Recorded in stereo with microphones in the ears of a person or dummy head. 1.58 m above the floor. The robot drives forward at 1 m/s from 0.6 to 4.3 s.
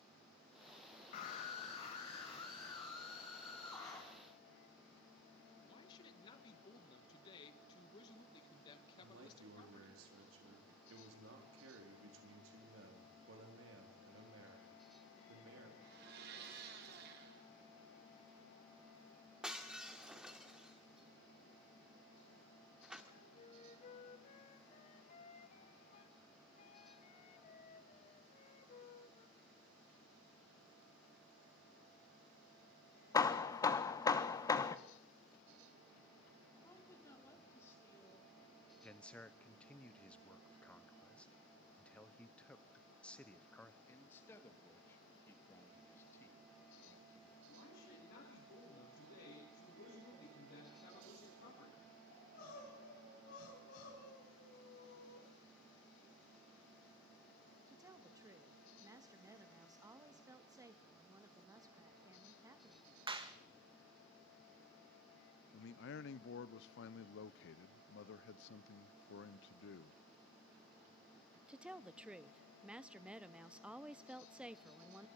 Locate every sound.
1.1 s a scream: 55° left (ahead or behind), 1.6 m; by 4.0 s 20° left (ahead or behind), 4 m
5.6 s a man speaking: 30° left (ahead or behind), 2 m
9.0 s a man speaking: 85° right, 4 m
15.8 s a blender: 65° right (ahead or behind), 3 m
19.4 s breaking glass: 5° right (ahead or behind), 2.0 m
23.1 s a flute: 45° left (ahead or behind), 1.6 m
33.1 s hammering: 25° left (ahead or behind), 1.1 m
36.6 s a woman speaking: 15° left (ahead or behind), 4 m
38.8 s a man speaking: 5° left (ahead or behind), 0.9 m
43.9 s a man speaking: 15° left (ahead or behind), 2 m
47.5 s a man speaking: 65° left (ahead or behind), 7.5 m
52.1 s crying: 65° left (ahead or behind), 9 m
57.7 s a woman speaking: 15° right (ahead or behind), 1.9 m
63.1 s a clap: 25° right (ahead or behind), 1.5 m
65.5 s a man speaking: 70° left (ahead or behind), 0.8 m
71.5 s a woman speaking: centre (ahead or behind), 0.7 m